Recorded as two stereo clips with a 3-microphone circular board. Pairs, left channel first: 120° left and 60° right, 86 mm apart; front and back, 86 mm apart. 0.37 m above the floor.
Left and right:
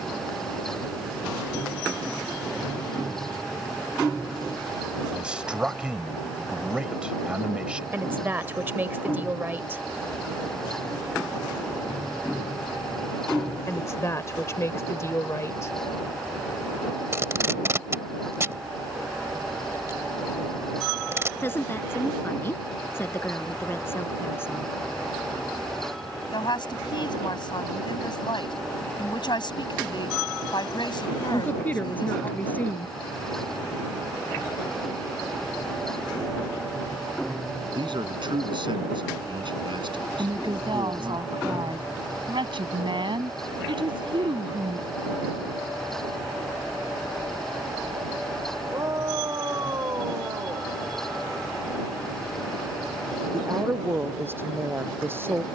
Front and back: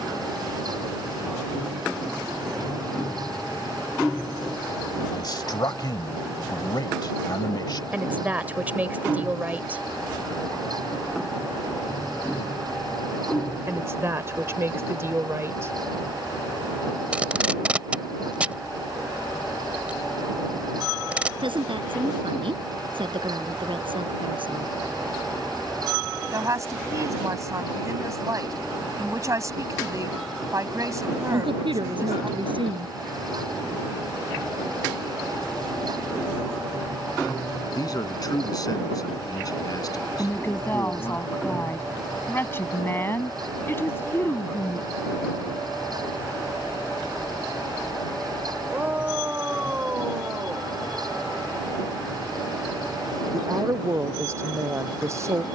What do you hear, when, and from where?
5.1 s a man speaking: 15° left
7.9 s a woman speaking: 115° right
13.7 s a woman speaking: 145° left
17.1 s tape being pulled: 110° right
21.4 s a woman speaking: 175° right
26.3 s a woman speaking: 135° left
31.3 s a woman speaking: 170° right
37.7 s a man speaking: 40° right
40.2 s a woman speaking: 60° right
48.7 s a shout: 110° right
53.3 s a woman speaking: 125° right